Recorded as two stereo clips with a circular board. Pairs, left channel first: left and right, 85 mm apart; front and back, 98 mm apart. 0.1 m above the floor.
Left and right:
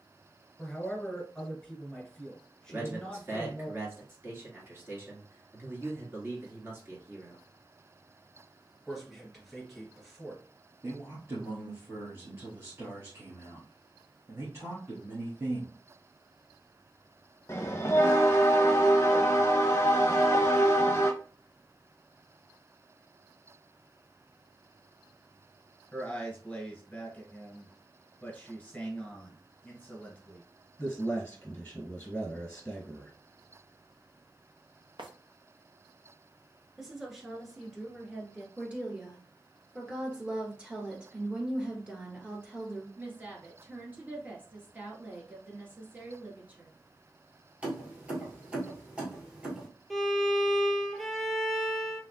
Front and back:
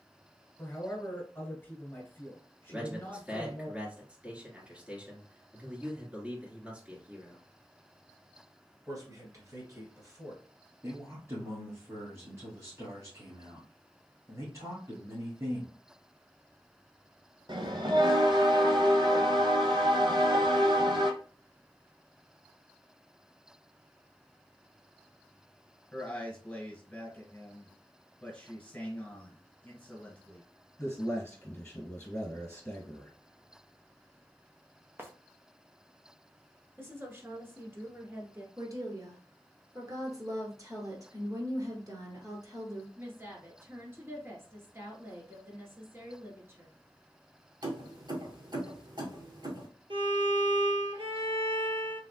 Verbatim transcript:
or however other people might feel. The regiment was fed, caressed at station after station, until the youth had believed that he must be a hero. Of course, we had to vacate the fort. They walked among the firs until the stars came out, and they talked of many things. Her eyes glazed back at him, but she sang on, insolently. This last condition was rather a staggerer. Missus O'Shaughnessy drew her head down. Cordelia, for God's love, tell it, and when you have done, I'll tell the... Miss Abbott turned to divest a stout leg of the necessary ligature.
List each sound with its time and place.
0.6 s a man speaking: 20° left, 1.3 m
2.7 s a man speaking: 115° right, 1.5 m
8.9 s a man speaking: straight behind, 1.8 m
10.8 s a man speaking: 135° right, 1.6 m
17.5 s a bell: 145° left, 0.7 m
25.9 s a man speaking: 50° left, 1.5 m
30.8 s a man speaking: 35° left, 1.6 m
35.0 s footsteps: 115° right, 1.1 m
36.8 s a woman speaking: 165° right, 1.2 m
38.6 s a woman speaking: 160° right, 1.3 m
43.0 s a woman speaking: 140° right, 1.4 m
47.6 s keys jangling: 165° right, 1.2 m
49.9 s a violin: 175° left, 0.9 m